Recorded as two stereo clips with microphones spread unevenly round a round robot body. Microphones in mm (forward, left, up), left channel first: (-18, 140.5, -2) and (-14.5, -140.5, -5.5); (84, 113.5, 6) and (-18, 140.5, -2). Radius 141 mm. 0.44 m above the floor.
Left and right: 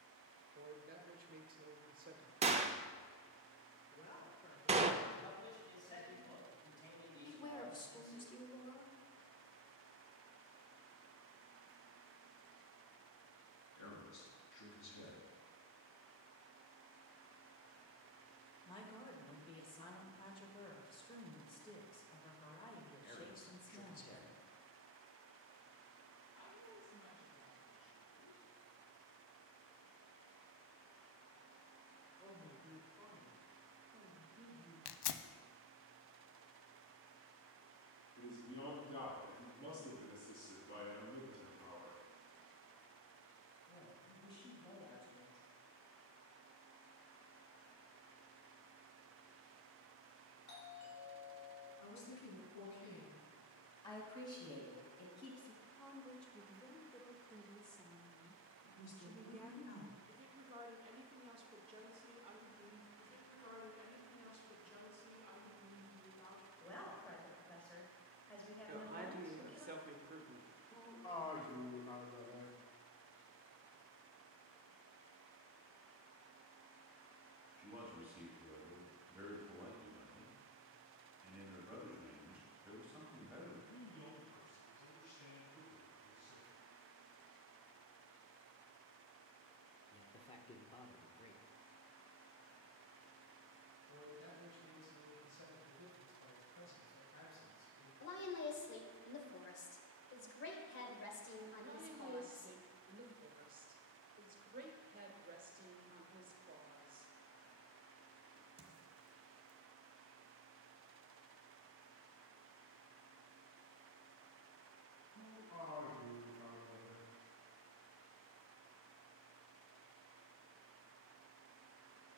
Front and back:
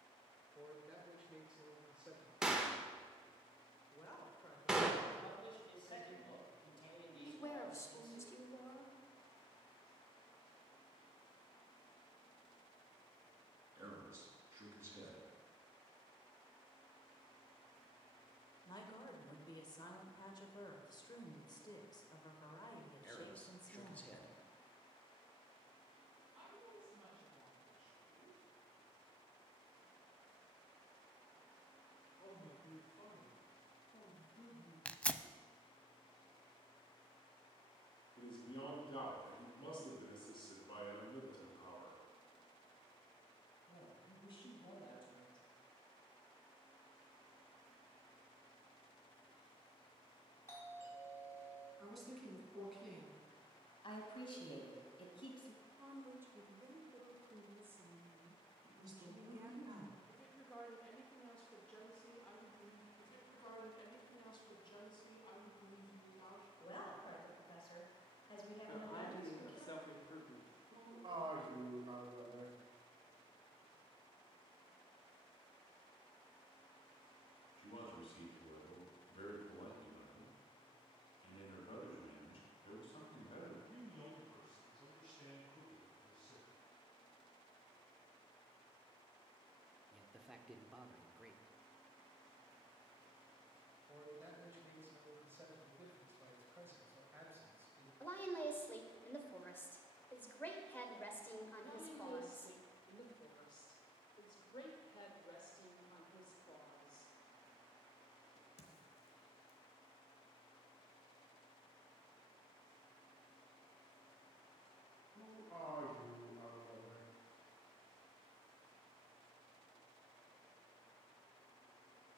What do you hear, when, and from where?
0.6 s a man speaking: 125° right, 1.3 m
2.4 s a gunshot: 125° right, 0.6 m
3.9 s a woman speaking: 40° left, 1.8 m
5.2 s a man speaking: 15° left, 3.5 m
7.2 s a woman speaking: 25° left, 1.4 m
13.8 s a man speaking: 105° left, 4 m
18.6 s a woman speaking: 20° left, 1.7 m
23.0 s a man speaking: 55° left, 1.5 m
26.4 s a woman speaking: 85° left, 4 m
32.2 s a man speaking: 15° right, 1.8 m
34.9 s tearing paper: 65° left, 0.5 m
38.2 s a man speaking: 30° left, 3 m
43.7 s a woman speaking: 20° left, 3.5 m
50.5 s a doorbell: 50° left, 4.5 m
51.8 s a woman speaking: 75° left, 4 m
53.8 s a woman speaking: 15° left, 3 m
55.6 s a woman speaking: 175° left, 0.9 m
58.6 s a woman speaking: 120° left, 3 m
60.1 s a woman speaking: 85° right, 1.0 m
63.0 s a woman speaking: 25° left, 3.5 m
66.6 s a woman speaking: 5° left, 1.9 m
68.7 s a woman speaking: 50° right, 1.1 m
70.7 s a man speaking: 160° left, 2.0 m
77.6 s a man speaking: 5° right, 3 m
83.7 s a man speaking: 65° left, 3 m
89.9 s a man speaking: 100° left, 0.8 m
93.9 s a man speaking: 100° left, 2.5 m
98.0 s a woman speaking: 55° left, 1.8 m
101.6 s a woman speaking: 45° right, 1.4 m
108.4 s a crack: 20° right, 1.0 m
115.2 s a man speaking: 60° left, 2.5 m